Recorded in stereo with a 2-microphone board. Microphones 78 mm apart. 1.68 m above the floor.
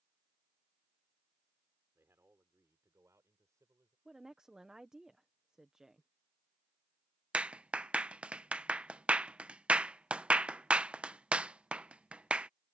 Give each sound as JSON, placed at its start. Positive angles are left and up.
{"t": 1.9, "sound": "a man speaking", "side_deg": -30}
{"t": 4.0, "sound": "a woman speaking", "side_deg": -10}
{"t": 7.3, "sound": "a clap", "side_deg": -15}